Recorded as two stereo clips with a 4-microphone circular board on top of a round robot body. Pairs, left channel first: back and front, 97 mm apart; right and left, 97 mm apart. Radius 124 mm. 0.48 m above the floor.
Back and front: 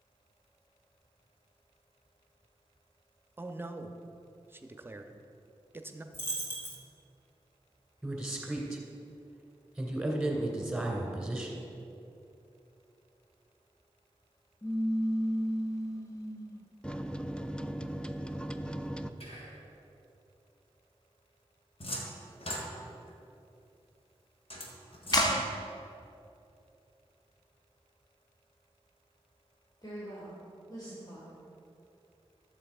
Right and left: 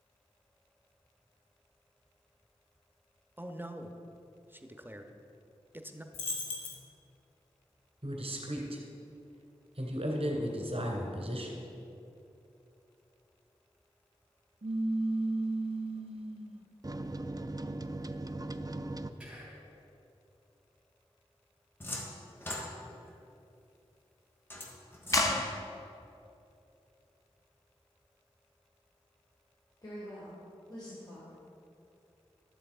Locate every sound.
3.4 s a man speaking: 45° left, 0.9 m
6.1 s a dropped coin: 115° right, 1.1 m
8.0 s a man speaking: 85° left, 2.5 m
14.6 s a pop: 120° left, 0.6 m
16.8 s a microwave: 105° left, 0.5 m
19.2 s whispering: 170° left, 3.5 m
21.8 s a cupboard door: 160° right, 1.5 m
25.1 s a clap: 140° right, 1.1 m
29.8 s a woman speaking: 135° right, 2.5 m